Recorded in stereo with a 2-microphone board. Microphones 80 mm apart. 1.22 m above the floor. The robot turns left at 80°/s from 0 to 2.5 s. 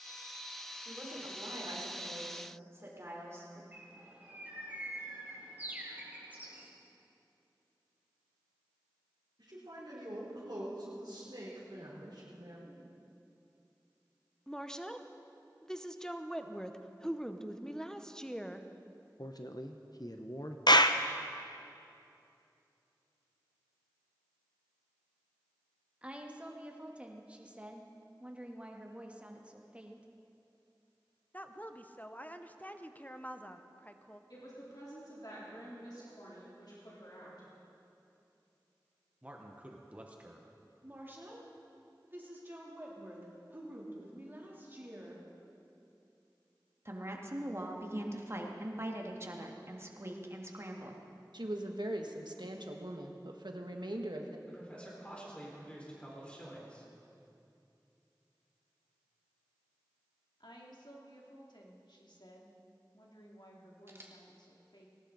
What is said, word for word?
"He wasn't alive, I suppose," said Giles. "Did she find any old clothes of the Snake family she'd married?" "Marcia, this is Joan Wentworth, who roomed with me last year." Fortunately, he had warned her. "I am Sylvia Fulton," she said, wondering why her voice sounded so faint. "That will be so. I understand you, Caramazov," cried Colt. "It was the presence of that grim Miss Corny which put her out." Martin could have blessed her. "Marcia, this is Joan Wentworth, who roomed with me last year." The rats on the wall began to fight and bite at each other and squeak and scramble. She was a very substantial woman, but for the remainder of the... The professor cautiously produced a couple of shillings. "I am Sylvia Fulton," she said, wondering why her voice sounded so faint.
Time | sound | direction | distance
0.8 | a woman speaking | 15° right | 3.5 m
3.7 | a bird | 20° right (ahead or behind) | 2.5 m
9.4 | a man speaking | 70° right (ahead or behind) | 3 m
14.5 | a woman speaking | 10° left (ahead or behind) | 0.8 m
19.2 | a man speaking | 60° left (ahead or behind) | 0.8 m
20.7 | a clap | 70° left (ahead or behind) | 0.6 m
26.0 | a woman speaking | 15° right (ahead or behind) | 1.5 m
31.3 | a woman speaking | 20° left (ahead or behind) | 0.8 m
34.3 | a woman speaking | 60° left (ahead or behind) | 3.5 m
39.2 | a man speaking | 20° right (ahead or behind) | 1.1 m
40.8 | a woman speaking | 30° right (ahead or behind) | 3 m
46.9 | a woman speaking | 35° right (ahead or behind) | 1.6 m
51.3 | a woman speaking | 75° right (ahead or behind) | 1.4 m
54.5 | a man speaking | 15° left (ahead or behind) | 4.5 m
60.4 | a woman speaking | 90° left | 2.5 m
63.9 | a camera shutter | 35° right (ahead or behind) | 1.5 m